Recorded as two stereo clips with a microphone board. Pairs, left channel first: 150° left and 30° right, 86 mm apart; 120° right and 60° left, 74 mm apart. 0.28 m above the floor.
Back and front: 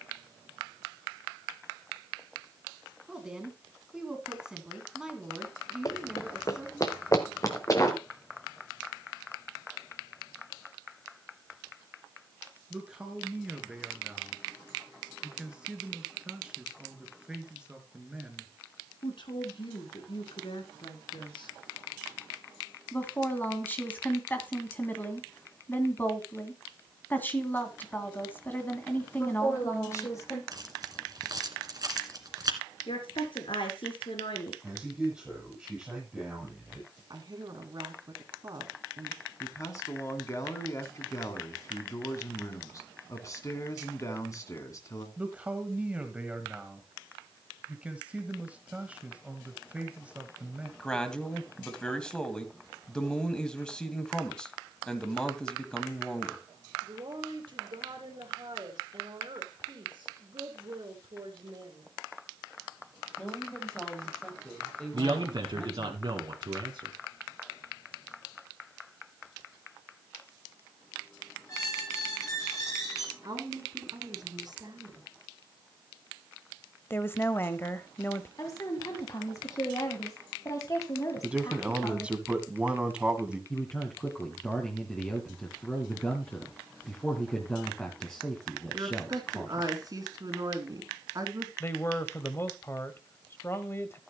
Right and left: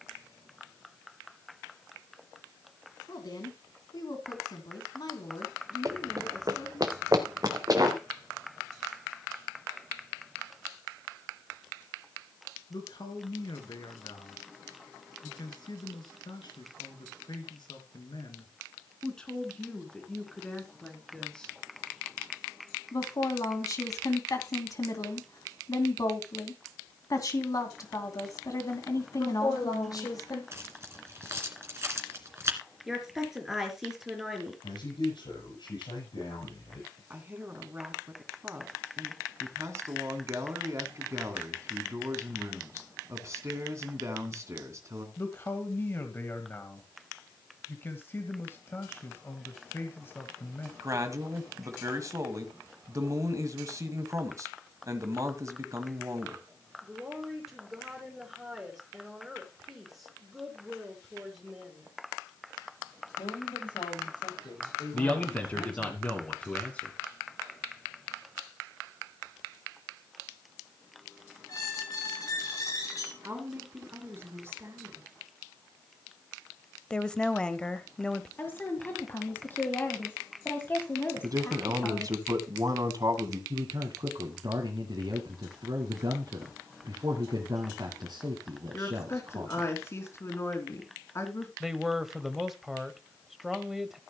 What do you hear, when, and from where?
3.1 s a woman speaking: 110° right, 3 m
5.8 s running footsteps: 105° left, 0.6 m; by 8.0 s 95° left, 2.5 m
12.7 s a man speaking: 110° right, 3 m
19.0 s a woman speaking: 160° left, 3.5 m
22.9 s a woman speaking: 145° right, 2.5 m
29.2 s a woman speaking: 155° right, 9.5 m
30.5 s keys jangling: 10° left, 2 m
32.9 s a woman speaking: 145° left, 4.5 m
34.6 s a man speaking: 110° right, 9 m
37.1 s a woman speaking: straight ahead, 3 m
39.4 s a man speaking: 100° left, 3 m
45.2 s a man speaking: 95° right, 1.6 m
50.8 s a man speaking: 70° left, 1.9 m
56.8 s a woman speaking: 25° right, 3.5 m
63.2 s a woman speaking: 130° right, 8.5 m
64.9 s a man speaking: 50° right, 2.5 m
71.5 s a squeak: 160° right, 5.5 m
73.2 s a woman speaking: 5° left, 4.5 m
76.9 s a woman speaking: 175° left, 1.0 m
78.4 s a woman speaking: 175° right, 1.8 m
81.2 s a man speaking: 45° left, 2 m
83.5 s a man speaking: 75° left, 2 m
88.7 s a woman speaking: 70° right, 3.5 m
91.6 s a man speaking: 140° left, 1.1 m